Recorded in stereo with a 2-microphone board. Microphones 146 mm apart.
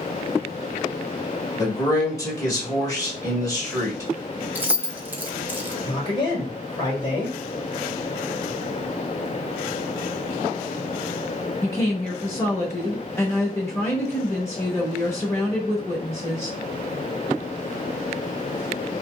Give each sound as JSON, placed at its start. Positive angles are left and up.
{"t": 1.6, "sound": "a man speaking", "side_deg": 20, "distance_m": 1.1}
{"t": 4.5, "sound": "keys jangling", "side_deg": -10, "distance_m": 0.5}
{"t": 5.8, "sound": "a man speaking", "side_deg": 30, "distance_m": 1.1}
{"t": 11.6, "sound": "a woman speaking", "side_deg": 20, "distance_m": 1.1}